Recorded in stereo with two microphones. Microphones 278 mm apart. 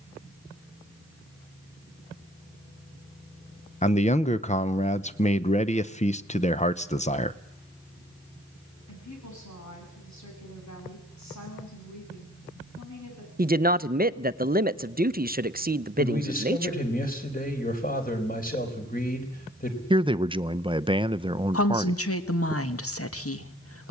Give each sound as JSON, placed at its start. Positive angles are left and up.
{"t": 3.8, "sound": "a man speaking", "side_deg": 25, "distance_m": 0.8}
{"t": 8.9, "sound": "a woman speaking", "side_deg": 85, "distance_m": 9.0}
{"t": 13.4, "sound": "a man speaking", "side_deg": -30, "distance_m": 0.7}
{"t": 16.0, "sound": "a man speaking", "side_deg": 30, "distance_m": 4.5}
{"t": 19.9, "sound": "a man speaking", "side_deg": -20, "distance_m": 0.6}
{"t": 21.5, "sound": "a woman speaking", "side_deg": 55, "distance_m": 1.5}